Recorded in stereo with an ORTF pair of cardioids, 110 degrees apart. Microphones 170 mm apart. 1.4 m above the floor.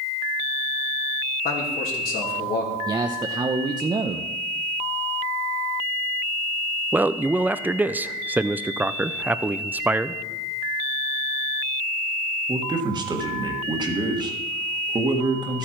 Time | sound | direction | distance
1.4 | a man speaking | 65° left | 3 m
2.9 | a man speaking | 25° right | 0.8 m
6.9 | a man speaking | 10° right | 0.5 m
12.5 | a man speaking | 25° right | 1.7 m